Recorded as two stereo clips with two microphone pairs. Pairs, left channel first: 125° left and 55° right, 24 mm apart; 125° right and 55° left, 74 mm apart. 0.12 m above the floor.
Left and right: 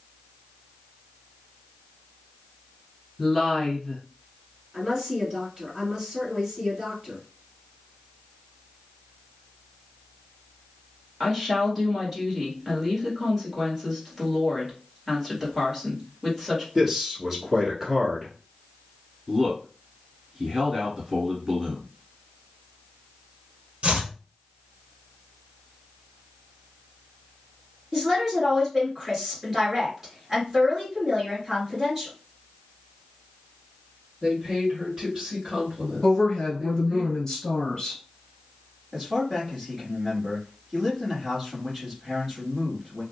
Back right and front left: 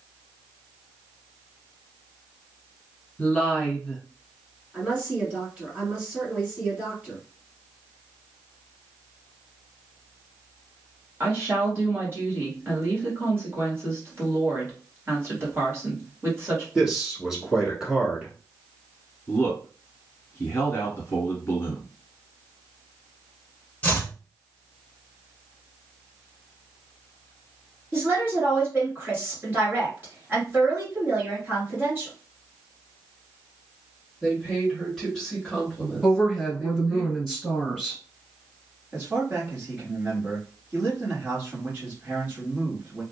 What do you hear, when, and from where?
3.2 s a woman speaking: 155° right, 1.1 m
4.7 s a woman speaking: 5° right, 1.9 m
11.2 s a woman speaking: 15° left, 1.8 m
16.8 s a man speaking: 15° right, 1.1 m
19.3 s a man speaking: 100° right, 1.5 m
23.8 s chopping: 60° right, 1.2 m
27.9 s a woman speaking: 5° left, 1.8 m
34.2 s a woman speaking: 45° right, 1.9 m
36.0 s a woman speaking: 165° left, 1.2 m
38.9 s a man speaking: 5° left, 1.8 m